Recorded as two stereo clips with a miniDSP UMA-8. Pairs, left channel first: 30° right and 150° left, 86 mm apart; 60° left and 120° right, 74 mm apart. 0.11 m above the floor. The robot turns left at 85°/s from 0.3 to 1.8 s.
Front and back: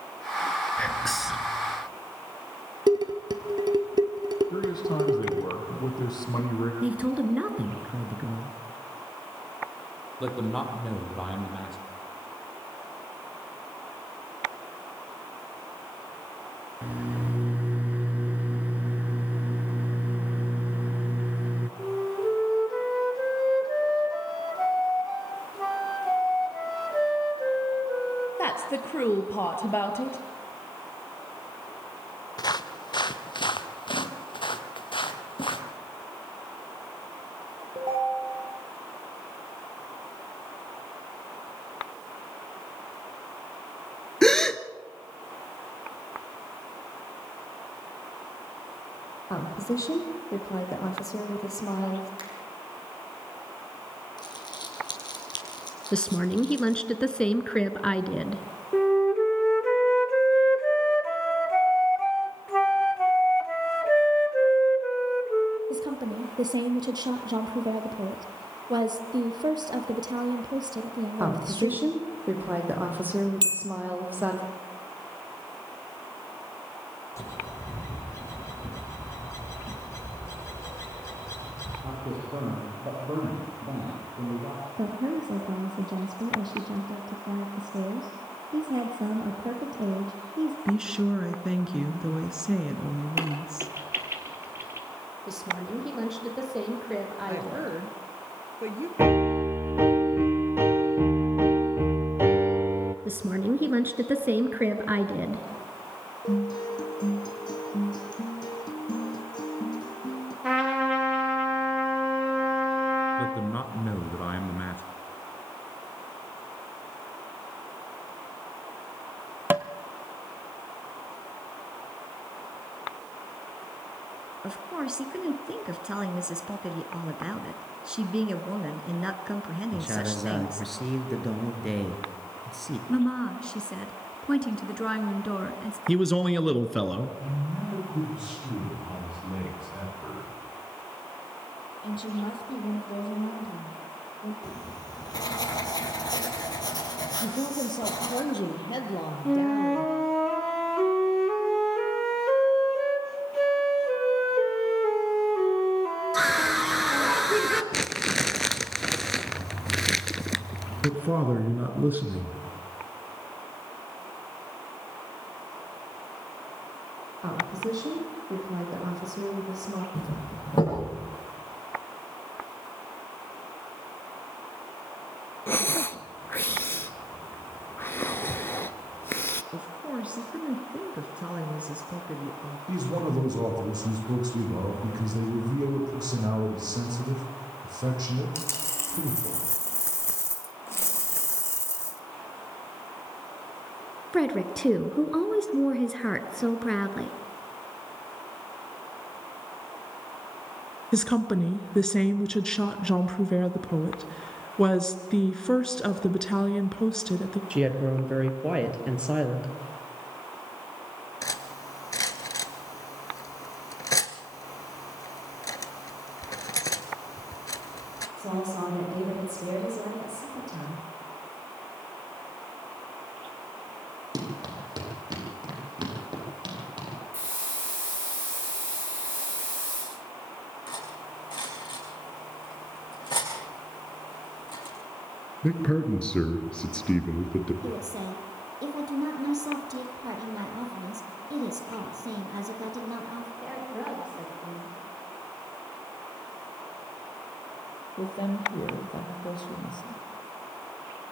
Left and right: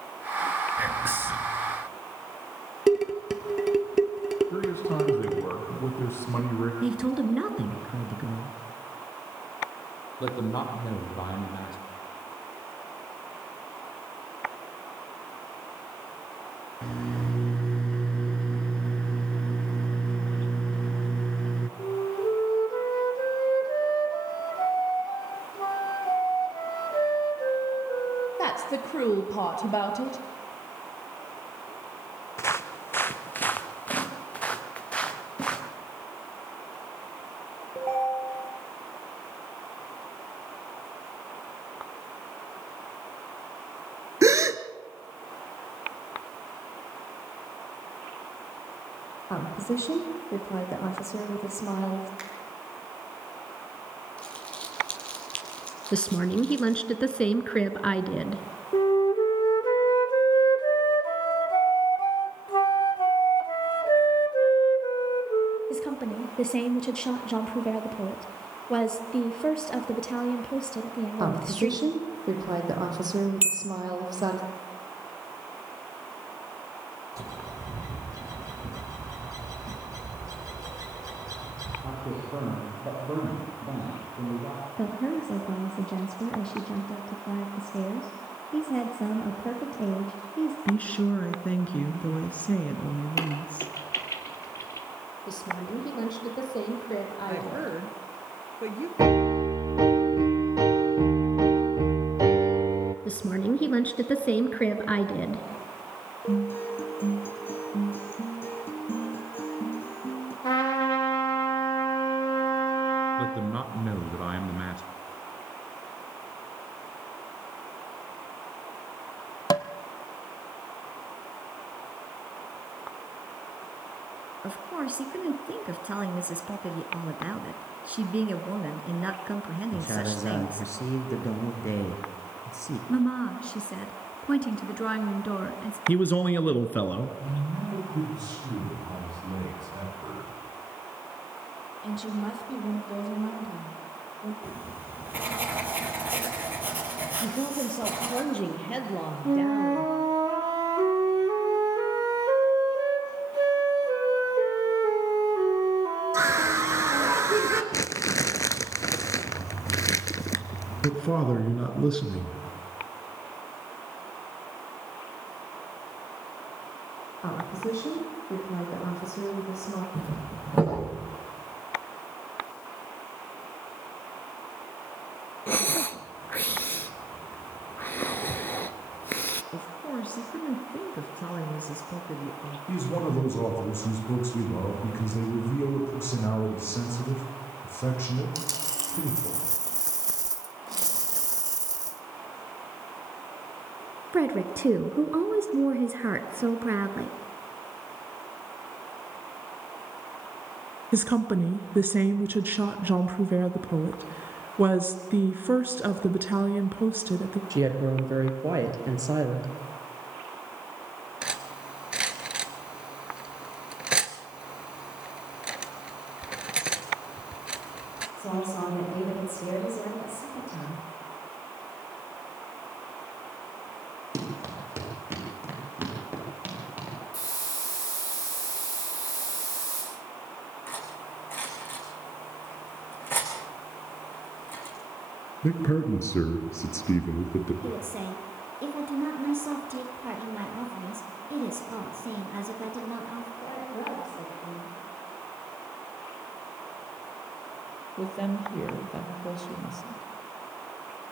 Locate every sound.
0.8 s whispering: 90° right, 1.4 m; by 1.5 s 150° right, 1.4 m
2.9 s dishes clattering: 155° left, 1.6 m
4.5 s a man speaking: 5° left, 5 m
6.8 s a man speaking: 175° right, 1.7 m
10.2 s a man speaking: 55° left, 4.5 m
16.8 s a microwave: 120° left, 1.1 m
21.8 s a flute: 60° left, 2.5 m
28.4 s a woman speaking: 25° left, 2.5 m
32.4 s footsteps: 10° left, 1.0 m; by 35.7 s 15° right, 2.5 m
37.8 s a ringtone: 125° left, 5.5 m
44.2 s a gasp: 115° right, 0.8 m
49.3 s a woman speaking: 15° left, 3.5 m
52.2 s a finger snap: 160° left, 4 m
54.2 s crumpling: 15° right, 2.5 m
55.9 s a woman speaking: 25° left, 1.1 m
58.7 s a flute: 50° left, 1.7 m
65.7 s a woman speaking: 135° left, 1.9 m
71.2 s a woman speaking: 145° right, 3.5 m
73.4 s a bell: 175° left, 0.8 m
77.2 s a bird: 85° right, 6.5 m
81.8 s a man speaking: 175° right, 5.5 m
84.8 s a woman speaking: 135° left, 2.0 m
90.7 s a woman speaking: 80° left, 1.5 m
93.2 s a crack: 95° left, 3 m
95.3 s a woman speaking: 65° left, 4 m
97.3 s a woman speaking: 160° right, 2.0 m
99.0 s a piano: 155° right, 0.9 m
103.0 s a woman speaking: 110° left, 1.3 m
106.2 s a guitar: straight ahead, 2.5 m
110.4 s a trumpet: 70° left, 5 m
113.2 s a man speaking: 65° right, 1.2 m
119.5 s tapping: 85° left, 0.7 m
124.4 s a woman speaking: 150° right, 1.2 m
129.7 s a man speaking: 55° left, 2 m
132.9 s a woman speaking: 25° left, 1.5 m
135.9 s a man speaking: 50° left, 1.1 m
137.2 s a man speaking: 130° right, 9 m
141.8 s a woman speaking: 30° right, 4.5 m
144.4 s writing: 60° right, 3 m
147.2 s a woman speaking: 10° right, 2 m
149.2 s a flute: 115° right, 3 m
156.1 s a scream: 125° right, 2 m
157.7 s crumpling: 55° left, 0.7 m
160.8 s a man speaking: 125° left, 1.8 m
167.2 s a woman speaking: 110° left, 4.5 m
169.9 s a doorbell: 55° right, 8 m
175.5 s breathing: 15° left, 0.6 m
179.5 s a woman speaking: 95° left, 1.6 m
182.7 s a man speaking: 115° left, 6 m
188.3 s a dropped coin: 90° right, 1.2 m
194.1 s a woman speaking: 115° right, 1.4 m
200.9 s a woman speaking: 105° right, 1.3 m
207.5 s a woman speaking: 135° right, 2.5 m
211.2 s cutlery clinking: 50° right, 1.1 m
218.2 s a woman speaking: 115° left, 9.5 m
224.2 s running footsteps: 170° right, 5 m; by 227.0 s 175° left, 8 m
227.1 s a hiss: 90° left, 8.5 m
230.7 s cutlery clinking: 5° right, 5.5 m
235.4 s a man speaking: 40° left, 2 m
237.6 s a woman speaking: 175° right, 3.5 m
243.4 s a woman speaking: 75° left, 9.5 m
248.0 s a woman speaking: 25° right, 3 m